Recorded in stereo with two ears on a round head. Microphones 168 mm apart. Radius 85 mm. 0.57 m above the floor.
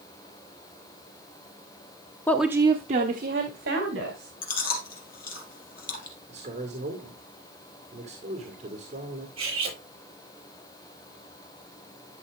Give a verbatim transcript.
What would you have done if you hadn't found us? The scar is an old one. An exposure to the strong light.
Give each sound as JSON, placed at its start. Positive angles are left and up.
{"t": 2.3, "sound": "a woman speaking", "side_deg": 10, "distance_m": 0.8}
{"t": 4.4, "sound": "chewing", "side_deg": 45, "distance_m": 3.0}
{"t": 6.3, "sound": "a man speaking", "side_deg": -35, "distance_m": 2.0}
{"t": 9.4, "sound": "cutlery clinking", "side_deg": -30, "distance_m": 9.0}